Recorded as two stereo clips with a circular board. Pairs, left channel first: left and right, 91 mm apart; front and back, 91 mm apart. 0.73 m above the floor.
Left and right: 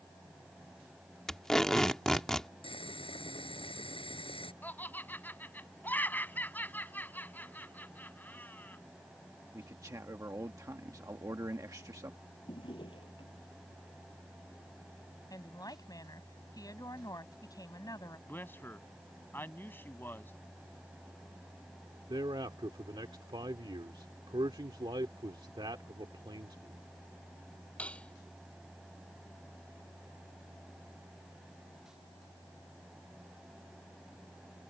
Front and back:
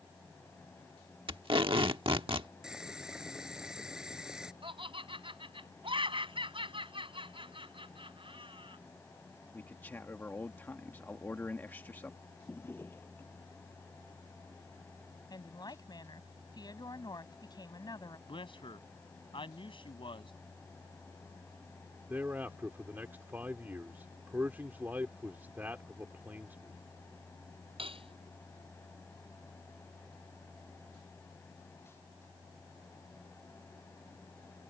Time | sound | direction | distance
1.3 | tape being pulled | 175° left | ?
2.6 | boiling | 95° left | ?
4.6 | laughter | 160° left | ?
9.5 | a man speaking | 60° right | ?
12.5 | a drawer | 65° left | ?
15.3 | a woman speaking | 40° left | ?
18.3 | a man speaking | 20° left | ?
22.1 | a man speaking | 115° right | ?
27.8 | cutlery clinking | 165° left | ?